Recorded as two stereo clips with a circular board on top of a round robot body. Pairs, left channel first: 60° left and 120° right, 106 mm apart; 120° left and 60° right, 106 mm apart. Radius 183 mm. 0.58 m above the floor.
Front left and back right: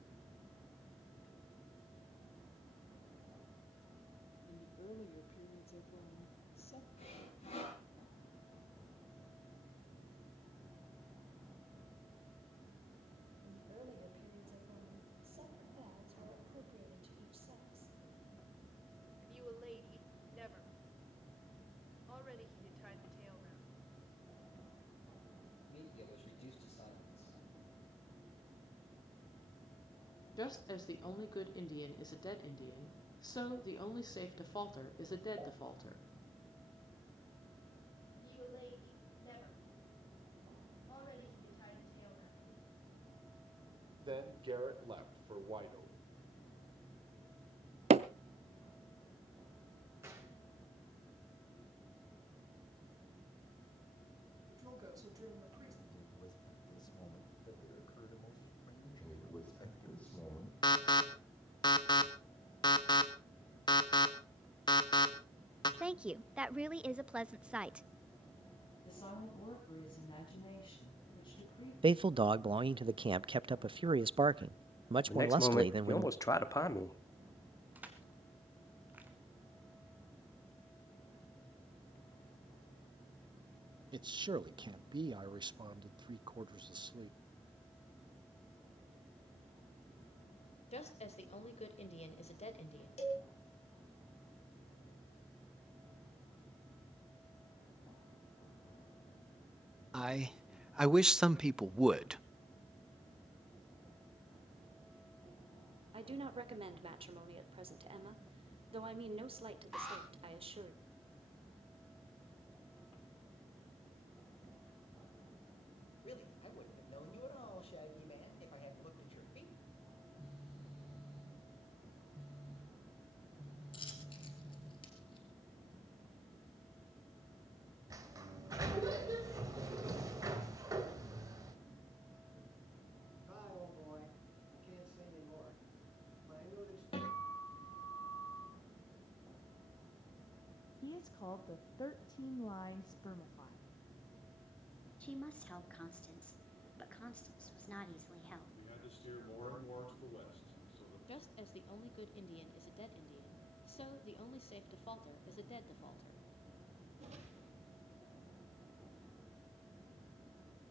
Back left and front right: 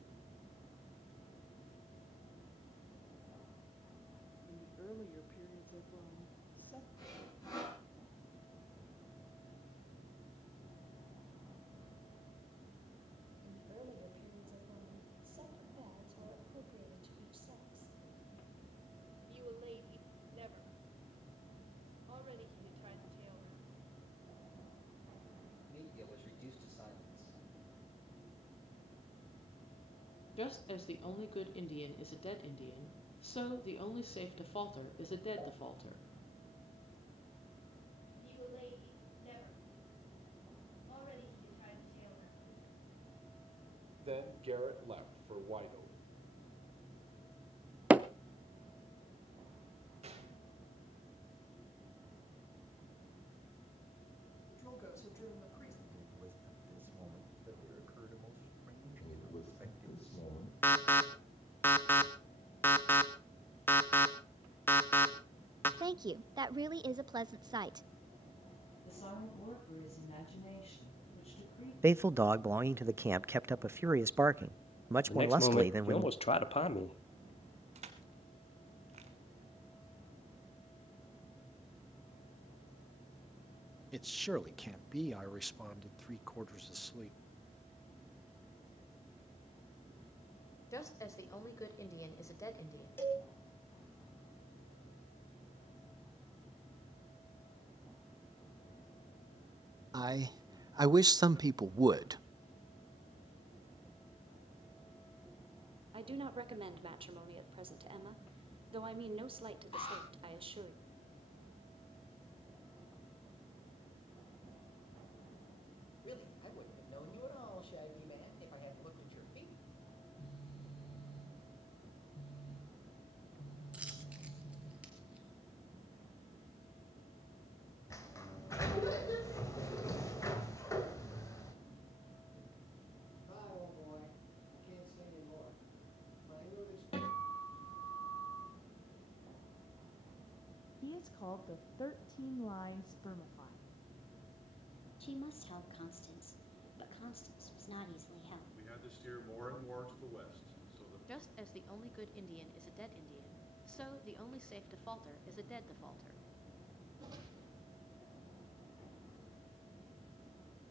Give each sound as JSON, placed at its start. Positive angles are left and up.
{"t": 4.5, "sound": "a woman speaking", "azimuth_deg": 45, "distance_m": 1.9}
{"t": 7.0, "sound": "sawing", "azimuth_deg": 65, "distance_m": 8.5}
{"t": 13.4, "sound": "a woman speaking", "azimuth_deg": -95, "distance_m": 5.5}
{"t": 19.2, "sound": "a woman speaking", "azimuth_deg": -30, "distance_m": 3.5}
{"t": 25.7, "sound": "a man speaking", "azimuth_deg": 45, "distance_m": 7.0}
{"t": 30.4, "sound": "a woman speaking", "azimuth_deg": 105, "distance_m": 2.5}
{"t": 35.4, "sound": "a pop", "azimuth_deg": 175, "distance_m": 8.5}
{"t": 38.2, "sound": "a woman speaking", "azimuth_deg": 115, "distance_m": 6.5}
{"t": 44.0, "sound": "a man speaking", "azimuth_deg": -80, "distance_m": 3.5}
{"t": 47.9, "sound": "hammering", "azimuth_deg": -135, "distance_m": 0.6}
{"t": 50.0, "sound": "a gunshot", "azimuth_deg": -55, "distance_m": 4.0}
{"t": 54.5, "sound": "a woman speaking", "azimuth_deg": -175, "distance_m": 5.5}
{"t": 55.9, "sound": "a man speaking", "azimuth_deg": 10, "distance_m": 3.5}
{"t": 59.0, "sound": "a man speaking", "azimuth_deg": 140, "distance_m": 4.0}
{"t": 60.6, "sound": "an alarm", "azimuth_deg": 60, "distance_m": 2.0}
{"t": 65.8, "sound": "a woman speaking", "azimuth_deg": -45, "distance_m": 0.7}
{"t": 68.8, "sound": "a woman speaking", "azimuth_deg": 105, "distance_m": 6.5}
{"t": 71.8, "sound": "a man speaking", "azimuth_deg": -120, "distance_m": 0.7}
{"t": 75.1, "sound": "a man speaking", "azimuth_deg": 115, "distance_m": 1.3}
{"t": 77.8, "sound": "crushing", "azimuth_deg": -45, "distance_m": 1.1}
{"t": 83.9, "sound": "a man speaking", "azimuth_deg": -150, "distance_m": 0.8}
{"t": 90.7, "sound": "a woman speaking", "azimuth_deg": 60, "distance_m": 3.5}
{"t": 93.0, "sound": "a cowbell", "azimuth_deg": 50, "distance_m": 3.5}
{"t": 99.9, "sound": "a man speaking", "azimuth_deg": -40, "distance_m": 0.7}
{"t": 105.9, "sound": "a woman speaking", "azimuth_deg": -90, "distance_m": 2.5}
{"t": 109.7, "sound": "an alarm", "azimuth_deg": 150, "distance_m": 6.5}
{"t": 116.0, "sound": "a man speaking", "azimuth_deg": 85, "distance_m": 4.0}
{"t": 120.2, "sound": "a phone buzzing", "azimuth_deg": 160, "distance_m": 8.5}
{"t": 123.7, "sound": "a dropped coin", "azimuth_deg": 20, "distance_m": 2.0}
{"t": 127.9, "sound": "a sliding door", "azimuth_deg": 180, "distance_m": 2.5}
{"t": 133.2, "sound": "a man speaking", "azimuth_deg": 160, "distance_m": 9.0}
{"t": 136.9, "sound": "a guitar", "azimuth_deg": 95, "distance_m": 7.0}
{"t": 140.8, "sound": "a woman speaking", "azimuth_deg": 90, "distance_m": 1.4}
{"t": 145.0, "sound": "a woman speaking", "azimuth_deg": 140, "distance_m": 2.5}
{"t": 148.6, "sound": "a man speaking", "azimuth_deg": 40, "distance_m": 8.0}
{"t": 151.1, "sound": "a woman speaking", "azimuth_deg": 40, "distance_m": 1.5}
{"t": 157.0, "sound": "a whoosh", "azimuth_deg": -115, "distance_m": 5.0}